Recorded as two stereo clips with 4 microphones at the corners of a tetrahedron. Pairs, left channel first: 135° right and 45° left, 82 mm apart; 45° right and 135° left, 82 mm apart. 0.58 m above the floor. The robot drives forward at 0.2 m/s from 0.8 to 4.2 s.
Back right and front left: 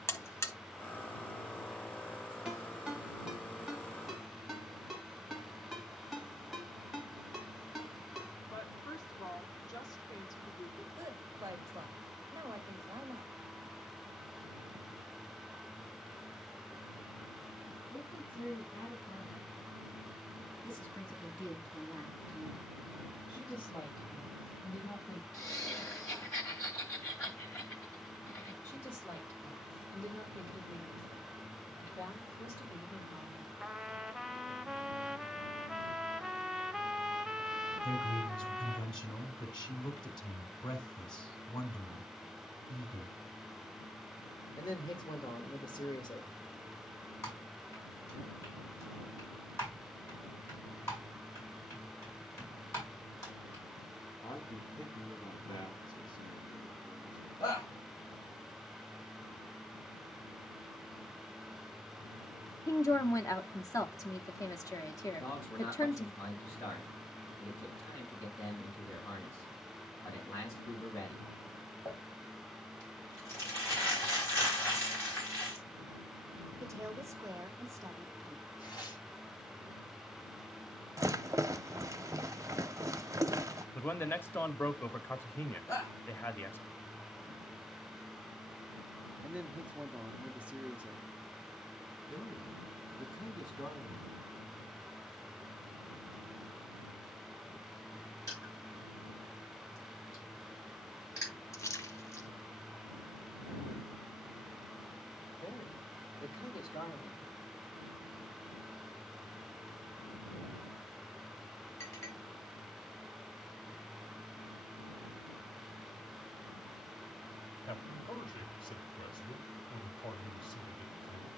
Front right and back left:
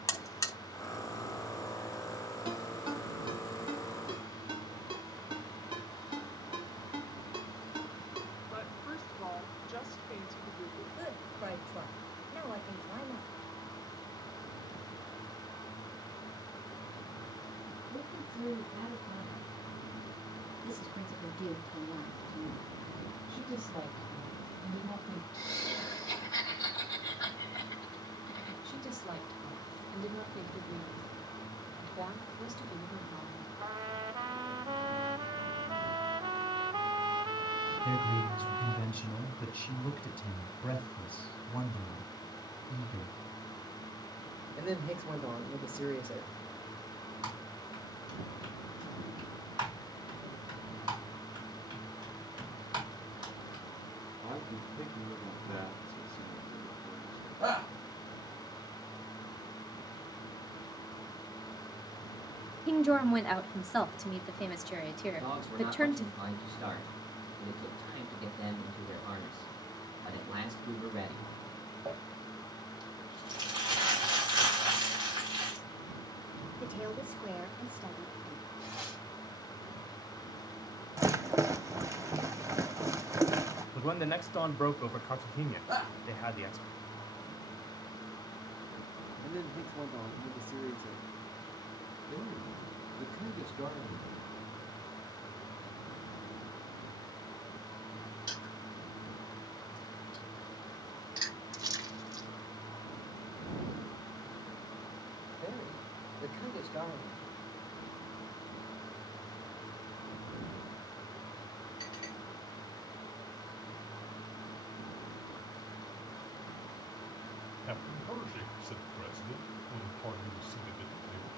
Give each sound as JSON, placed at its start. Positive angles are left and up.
{"t": 0.1, "sound": "a buzzer", "azimuth_deg": -85, "distance_m": 0.9}
{"t": 2.5, "sound": "a ringtone", "azimuth_deg": 125, "distance_m": 2.0}
{"t": 8.5, "sound": "a woman speaking", "azimuth_deg": -130, "distance_m": 1.7}
{"t": 11.0, "sound": "a woman speaking", "azimuth_deg": 85, "distance_m": 1.6}
{"t": 17.9, "sound": "a woman speaking", "azimuth_deg": 155, "distance_m": 5.5}
{"t": 20.6, "sound": "a woman speaking", "azimuth_deg": 160, "distance_m": 6.5}
{"t": 23.3, "sound": "a woman speaking", "azimuth_deg": 180, "distance_m": 4.0}
{"t": 25.3, "sound": "laughter", "azimuth_deg": -90, "distance_m": 1.4}
{"t": 28.6, "sound": "a woman speaking", "azimuth_deg": 165, "distance_m": 3.5}
{"t": 33.6, "sound": "a trumpet", "azimuth_deg": 125, "distance_m": 0.5}
{"t": 37.8, "sound": "a man speaking", "azimuth_deg": -110, "distance_m": 1.9}
{"t": 44.6, "sound": "a man speaking", "azimuth_deg": -160, "distance_m": 1.9}
{"t": 47.2, "sound": "typing on a keyboard", "azimuth_deg": 165, "distance_m": 6.0}
{"t": 54.2, "sound": "a man speaking", "azimuth_deg": -170, "distance_m": 4.5}
{"t": 57.4, "sound": "a shout", "azimuth_deg": 180, "distance_m": 4.0}
{"t": 62.7, "sound": "a woman speaking", "azimuth_deg": -130, "distance_m": 1.0}
{"t": 65.1, "sound": "a man speaking", "azimuth_deg": 170, "distance_m": 3.5}
{"t": 71.8, "sound": "crumpling", "azimuth_deg": 165, "distance_m": 4.5}
{"t": 76.6, "sound": "a woman speaking", "azimuth_deg": 70, "distance_m": 1.2}
{"t": 78.6, "sound": "tearing paper", "azimuth_deg": -170, "distance_m": 2.5}
{"t": 81.0, "sound": "a rattle", "azimuth_deg": 90, "distance_m": 0.6}
{"t": 83.8, "sound": "a man speaking", "azimuth_deg": -80, "distance_m": 0.9}
{"t": 85.7, "sound": "a shout", "azimuth_deg": 175, "distance_m": 3.0}
{"t": 89.2, "sound": "a man speaking", "azimuth_deg": 100, "distance_m": 0.7}
{"t": 92.1, "sound": "a man speaking", "azimuth_deg": -175, "distance_m": 5.5}
{"t": 98.3, "sound": "crushing", "azimuth_deg": 170, "distance_m": 8.0}
{"t": 101.5, "sound": "a splash", "azimuth_deg": 175, "distance_m": 1.1}
{"t": 105.4, "sound": "a man speaking", "azimuth_deg": -165, "distance_m": 2.5}
{"t": 111.8, "sound": "a clink", "azimuth_deg": 170, "distance_m": 7.0}
{"t": 117.6, "sound": "a man speaking", "azimuth_deg": -150, "distance_m": 2.5}